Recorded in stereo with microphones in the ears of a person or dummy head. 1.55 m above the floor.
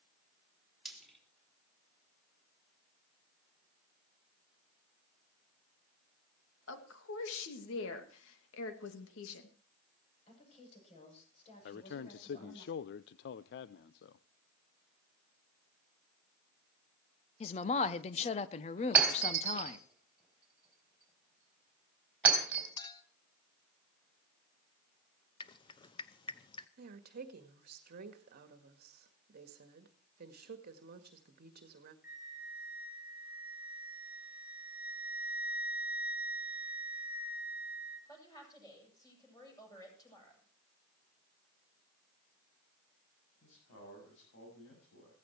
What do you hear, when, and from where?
0.8 s frying: 5° right (ahead or behind), 4 m
6.7 s a woman speaking: 75° left (ahead or behind), 2.5 m
10.3 s a woman speaking: 35° left (ahead or behind), 7.5 m
11.7 s a man speaking: 60° left (ahead or behind), 0.6 m
17.4 s a woman speaking: 35° left (ahead or behind), 0.9 m
18.9 s breaking glass: 10° right (ahead or behind), 4 m
22.8 s a clink: 20° left (ahead or behind), 1.7 m
25.4 s dripping: 25° left (ahead or behind), 0.5 m
26.8 s a woman speaking: 45° right (ahead or behind), 1.8 m
32.0 s a flute: 10° right (ahead or behind), 1.4 m
38.1 s a woman speaking: 15° left (ahead or behind), 8.5 m
43.4 s a man speaking: 75° left (ahead or behind), 9.5 m